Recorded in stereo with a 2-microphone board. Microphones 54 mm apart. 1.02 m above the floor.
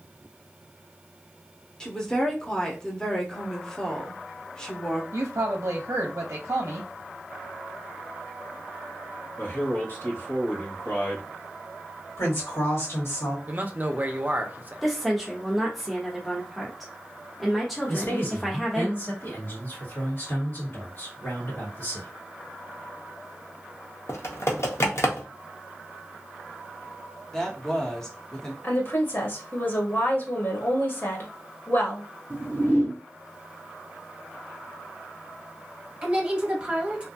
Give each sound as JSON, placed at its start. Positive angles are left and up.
{"t": 1.8, "sound": "a woman speaking", "side_deg": 15, "distance_m": 0.7}
{"t": 5.1, "sound": "a woman speaking", "side_deg": -70, "distance_m": 0.6}
{"t": 9.4, "sound": "a man speaking", "side_deg": 50, "distance_m": 1.3}
{"t": 12.2, "sound": "a woman speaking", "side_deg": 55, "distance_m": 1.7}
{"t": 13.5, "sound": "a man speaking", "side_deg": -35, "distance_m": 0.5}
{"t": 14.8, "sound": "a woman speaking", "side_deg": 0, "distance_m": 0.9}
{"t": 17.9, "sound": "a man speaking", "side_deg": 45, "distance_m": 1.7}
{"t": 24.1, "sound": "typing on a keyboard", "side_deg": 60, "distance_m": 0.6}
{"t": 27.3, "sound": "a woman speaking", "side_deg": 10, "distance_m": 0.9}
{"t": 28.6, "sound": "a woman speaking", "side_deg": 45, "distance_m": 0.8}
{"t": 32.3, "sound": "a whoosh", "side_deg": 60, "distance_m": 1.5}
{"t": 36.0, "sound": "a woman speaking", "side_deg": -20, "distance_m": 1.1}